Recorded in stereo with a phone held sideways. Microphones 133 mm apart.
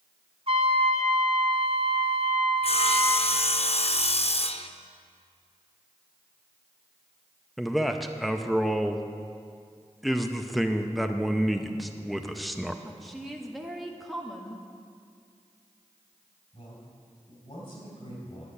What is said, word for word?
And that, after all, is the thing that one needs with a snarl. She is very common. Well, once in a great while,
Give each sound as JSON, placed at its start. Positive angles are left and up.
{"t": 0.5, "sound": "a trumpet", "side_deg": -45, "distance_m": 0.8}
{"t": 2.6, "sound": "sawing", "side_deg": 50, "distance_m": 0.5}
{"t": 7.6, "sound": "a man speaking", "side_deg": 0, "distance_m": 0.6}
{"t": 12.8, "sound": "a woman speaking", "side_deg": 0, "distance_m": 0.9}
{"t": 16.5, "sound": "a man speaking", "side_deg": 55, "distance_m": 3.5}